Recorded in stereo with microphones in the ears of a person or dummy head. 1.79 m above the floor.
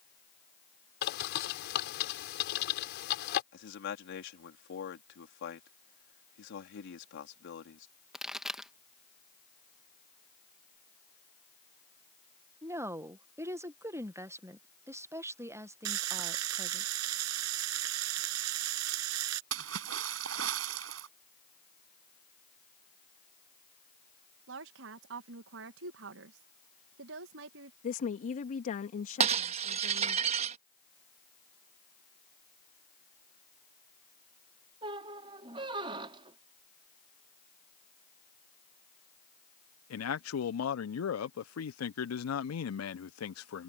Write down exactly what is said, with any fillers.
As his imagination went forward to a fight, he saw hideous possibilities. No, it is a good investment, especially as things are at present. Large cats often require two powders. The dose might be... This may either be done in Shetland or German. In actual modern Europe, a freethinker does not mean a man who thinks for himself.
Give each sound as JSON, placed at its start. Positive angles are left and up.
{"t": 1.0, "sound": "a bird", "side_deg": 60}
{"t": 3.5, "sound": "a man speaking", "side_deg": 65}
{"t": 8.1, "sound": "a pop", "side_deg": -5}
{"t": 12.6, "sound": "a woman speaking", "side_deg": -15}
{"t": 15.8, "sound": "frying", "side_deg": -75}
{"t": 19.5, "sound": "a splash", "side_deg": -75}
{"t": 24.5, "sound": "a woman speaking", "side_deg": -65}
{"t": 27.8, "sound": "a woman speaking", "side_deg": 45}
{"t": 29.2, "sound": "breaking glass", "side_deg": -35}
{"t": 34.8, "sound": "a squeak", "side_deg": -25}
{"t": 39.9, "sound": "a man speaking", "side_deg": 90}